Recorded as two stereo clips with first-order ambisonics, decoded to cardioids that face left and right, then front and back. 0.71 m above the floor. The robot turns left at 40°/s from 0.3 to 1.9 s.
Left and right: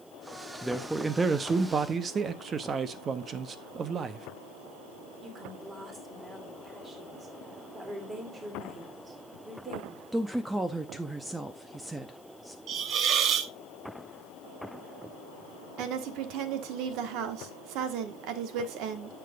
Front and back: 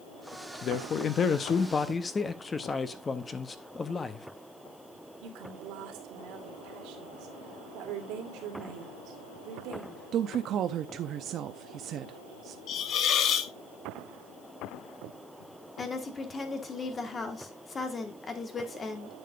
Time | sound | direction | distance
0.6 | a man speaking | 5° right | 0.6 m
5.2 | a woman speaking | 160° right | 2.5 m
10.1 | a woman speaking | 170° right | 0.5 m
12.7 | a hiss | 45° right | 0.8 m
15.8 | a woman speaking | 70° right | 1.3 m